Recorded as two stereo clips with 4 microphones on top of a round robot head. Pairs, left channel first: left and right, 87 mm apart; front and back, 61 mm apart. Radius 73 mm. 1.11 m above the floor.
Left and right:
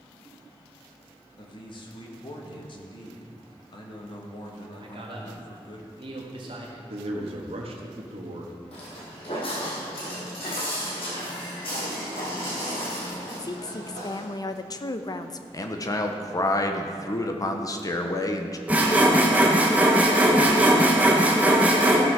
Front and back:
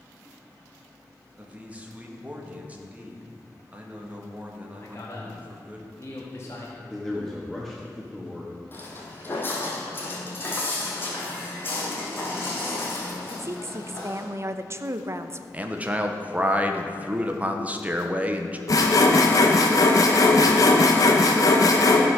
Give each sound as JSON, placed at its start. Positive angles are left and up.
{"t": 1.4, "sound": "a man speaking", "azimuth_deg": 110, "distance_m": 2.0}
{"t": 4.8, "sound": "a man speaking", "azimuth_deg": -55, "distance_m": 2.0}
{"t": 6.9, "sound": "a man speaking", "azimuth_deg": -85, "distance_m": 1.5}
{"t": 8.7, "sound": "footsteps", "azimuth_deg": 55, "distance_m": 2.5}
{"t": 13.4, "sound": "a woman speaking", "azimuth_deg": 135, "distance_m": 0.8}
{"t": 15.5, "sound": "a man speaking", "azimuth_deg": 120, "distance_m": 1.0}
{"t": 18.7, "sound": "sawing", "azimuth_deg": -15, "distance_m": 1.4}